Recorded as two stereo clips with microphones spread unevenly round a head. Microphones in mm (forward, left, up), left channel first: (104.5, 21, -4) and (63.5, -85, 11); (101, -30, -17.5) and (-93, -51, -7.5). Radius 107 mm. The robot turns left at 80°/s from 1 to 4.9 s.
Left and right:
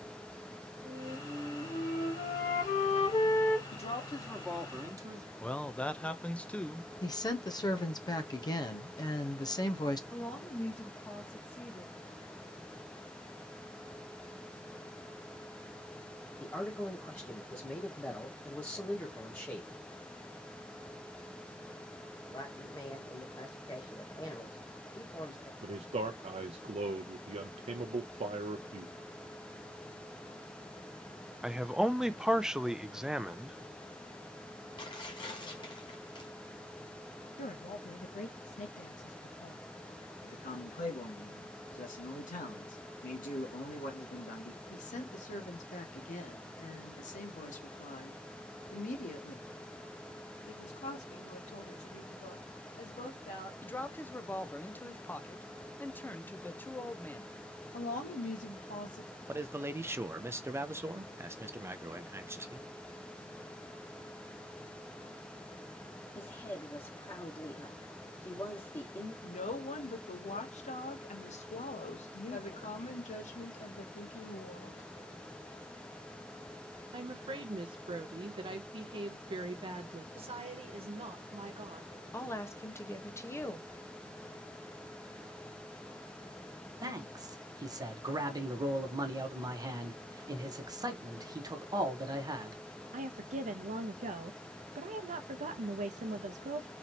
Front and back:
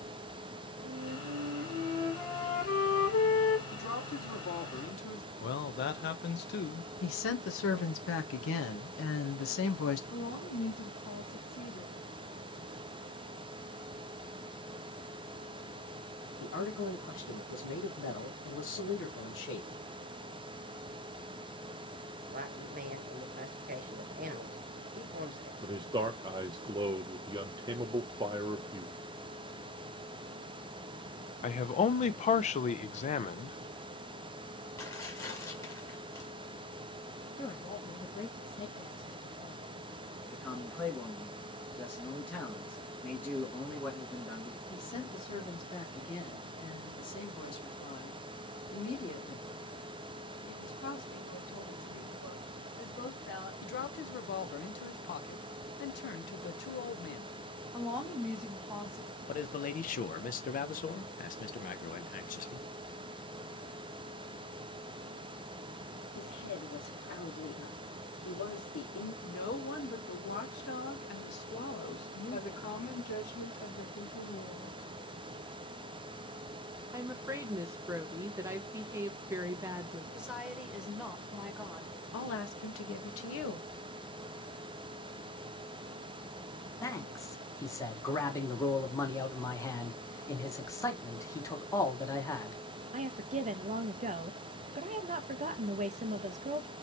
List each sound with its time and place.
0.8 s a flute: 170° right, 0.7 m; by 3.6 s 20° right, 0.7 m
3.7 s a man speaking: 45° left, 1.5 m; by 5.3 s 50° right, 1.5 m
5.4 s a man speaking: 15° right, 0.6 m
7.0 s a woman speaking: 10° left, 0.9 m
10.1 s a woman speaking: 5° right, 1.4 m
16.4 s a man speaking: 5° right, 1.2 m
22.3 s a man speaking: 140° left, 0.9 m
25.6 s a man speaking: 110° right, 0.5 m
31.4 s a man speaking: 35° right, 0.5 m
34.8 s tearing paper: 75° left, 1.6 m
37.4 s a man speaking: 75° left, 0.7 m
40.2 s a man speaking: 90° left, 2 m
44.7 s a woman speaking: 75° left, 1.4 m
50.5 s a woman speaking: 45° left, 1.5 m
53.6 s a man speaking: 10° right, 0.8 m
57.7 s a woman speaking: 100° left, 1.4 m
59.3 s a man speaking: 45° right, 0.6 m
66.2 s a woman speaking: 10° left, 1.7 m
69.2 s a woman speaking: 50° left, 1.3 m
72.3 s a woman speaking: 60° left, 1.9 m
76.9 s a woman speaking: 105° right, 0.5 m
80.2 s a woman speaking: 90° right, 1.2 m
82.1 s a woman speaking: straight ahead, 1.2 m
86.8 s a man speaking: 70° right, 1.2 m
92.9 s a woman speaking: 120° right, 0.6 m